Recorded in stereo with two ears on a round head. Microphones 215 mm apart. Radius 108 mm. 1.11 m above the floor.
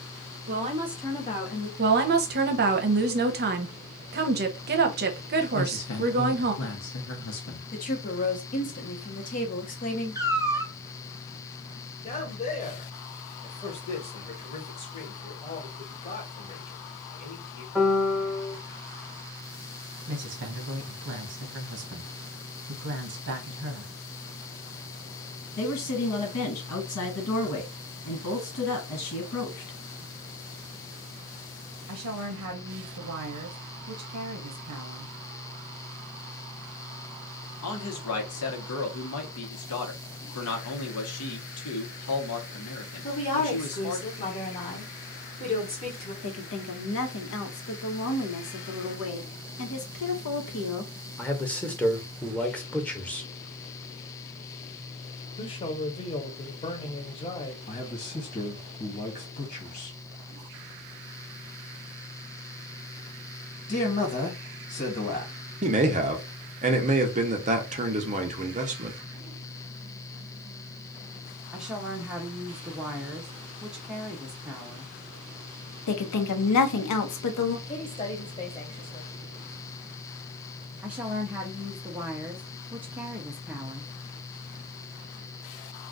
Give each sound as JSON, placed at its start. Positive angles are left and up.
{"t": 0.5, "sound": "a woman speaking", "side_deg": -40, "distance_m": 0.8}
{"t": 1.8, "sound": "a woman speaking", "side_deg": -45, "distance_m": 0.7}
{"t": 5.5, "sound": "a woman speaking", "side_deg": 60, "distance_m": 0.9}
{"t": 7.7, "sound": "a woman speaking", "side_deg": 35, "distance_m": 1.0}
{"t": 10.2, "sound": "a cat meowing", "side_deg": -15, "distance_m": 0.6}
{"t": 12.0, "sound": "a man speaking", "side_deg": 25, "distance_m": 1.3}
{"t": 17.8, "sound": "a piano", "side_deg": 0, "distance_m": 0.7}
{"t": 20.1, "sound": "a woman speaking", "side_deg": -50, "distance_m": 1.1}
{"t": 25.6, "sound": "a woman speaking", "side_deg": 70, "distance_m": 1.6}
{"t": 31.9, "sound": "a woman speaking", "side_deg": -70, "distance_m": 0.7}
{"t": 37.6, "sound": "a man speaking", "side_deg": 65, "distance_m": 1.0}
{"t": 43.0, "sound": "a woman speaking", "side_deg": 30, "distance_m": 1.3}
{"t": 46.2, "sound": "a woman speaking", "side_deg": 60, "distance_m": 1.0}
{"t": 51.2, "sound": "a man speaking", "side_deg": 5, "distance_m": 0.9}
{"t": 55.4, "sound": "a man speaking", "side_deg": 25, "distance_m": 0.9}
{"t": 57.7, "sound": "a man speaking", "side_deg": 30, "distance_m": 1.5}
{"t": 63.7, "sound": "a man speaking", "side_deg": 30, "distance_m": 1.5}
{"t": 65.6, "sound": "a man speaking", "side_deg": -30, "distance_m": 0.6}
{"t": 71.5, "sound": "a woman speaking", "side_deg": -5, "distance_m": 0.7}
{"t": 75.9, "sound": "a woman speaking", "side_deg": 80, "distance_m": 0.7}
{"t": 77.7, "sound": "a woman speaking", "side_deg": 20, "distance_m": 1.1}
{"t": 80.8, "sound": "a woman speaking", "side_deg": -5, "distance_m": 0.5}